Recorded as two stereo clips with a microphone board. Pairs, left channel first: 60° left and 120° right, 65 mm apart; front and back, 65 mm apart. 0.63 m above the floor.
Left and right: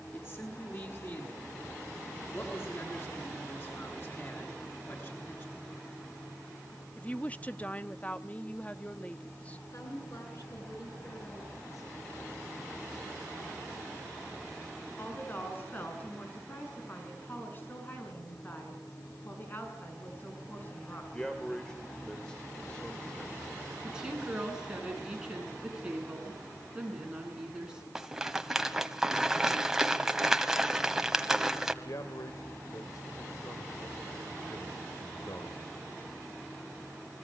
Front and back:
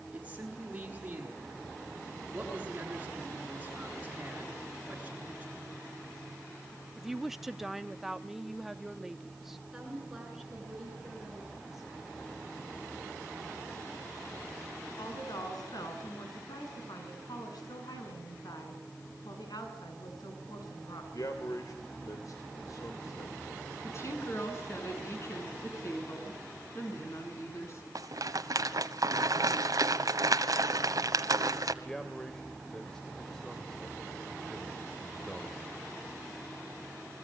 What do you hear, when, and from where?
0.1 s a man speaking: 110° left, 8.5 m
7.0 s a woman speaking: 95° left, 0.9 m
9.7 s a woman speaking: 95° left, 8.5 m
15.0 s a woman speaking: straight ahead, 7 m
21.1 s a man speaking: 15° right, 2.5 m
23.8 s a woman speaking: 45° right, 7.5 m
27.9 s a rattle: 155° left, 1.3 m
31.8 s a man speaking: 80° left, 2.5 m